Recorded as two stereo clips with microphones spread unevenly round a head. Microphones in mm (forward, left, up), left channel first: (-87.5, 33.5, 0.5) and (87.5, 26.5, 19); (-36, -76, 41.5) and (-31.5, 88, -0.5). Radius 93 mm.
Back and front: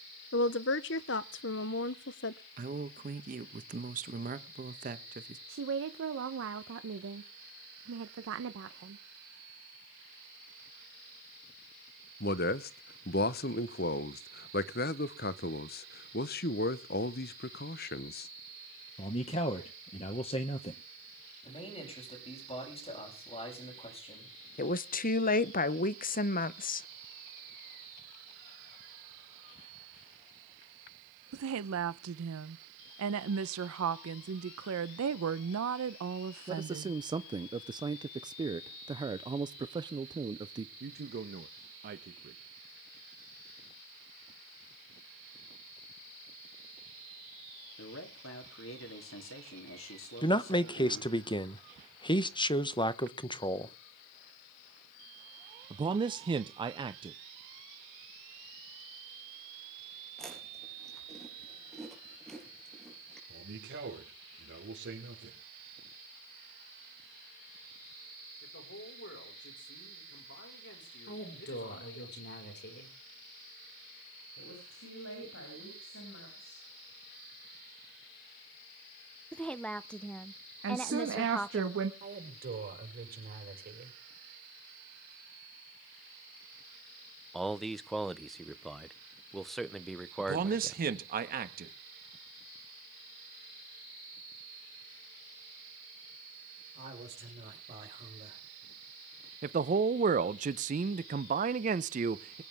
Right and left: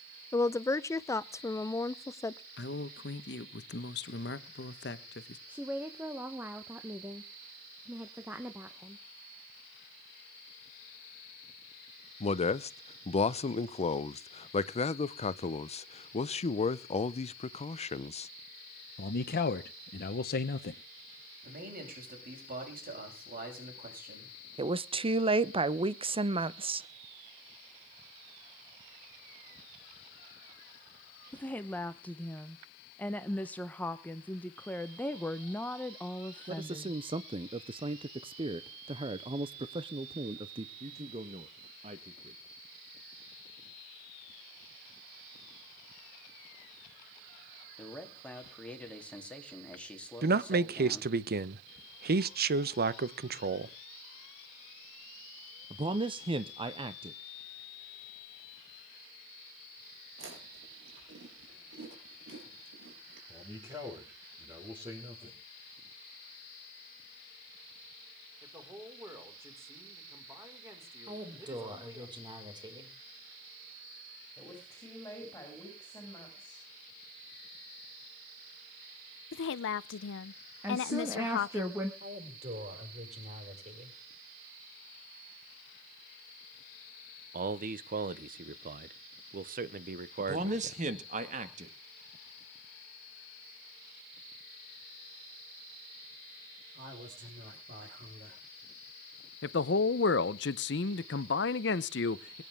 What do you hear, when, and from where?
0.3 s a woman speaking: 170° right, 0.7 m
2.6 s a man speaking: 55° right, 1.1 m
5.5 s a woman speaking: 5° left, 0.8 m
12.2 s a man speaking: 150° right, 0.7 m
19.0 s a man speaking: 125° right, 1.0 m
21.4 s a man speaking: 120° left, 7.5 m
24.6 s a woman speaking: 140° left, 0.9 m
31.3 s a woman speaking: 10° right, 0.7 m
36.5 s a man speaking: 60° left, 0.6 m
40.8 s a man speaking: 30° left, 1.0 m
47.8 s a man speaking: 175° right, 3 m
50.2 s a man speaking: 115° left, 0.9 m
55.7 s a man speaking: 60° left, 0.7 m
60.2 s chewing: 90° left, 6.5 m
63.3 s a man speaking: 25° left, 4 m
68.4 s a man speaking: 165° left, 5 m
71.1 s a woman speaking: 150° left, 5 m
74.4 s a woman speaking: 170° right, 6.5 m
79.3 s a woman speaking: 100° right, 0.6 m
80.6 s a woman speaking: 10° left, 1.5 m
82.0 s a woman speaking: 35° left, 6 m
87.3 s a man speaking: 90° left, 0.9 m
90.2 s a man speaking: 35° left, 1.6 m
96.7 s a man speaking: 50° left, 4.5 m
99.4 s a man speaking: 55° right, 0.6 m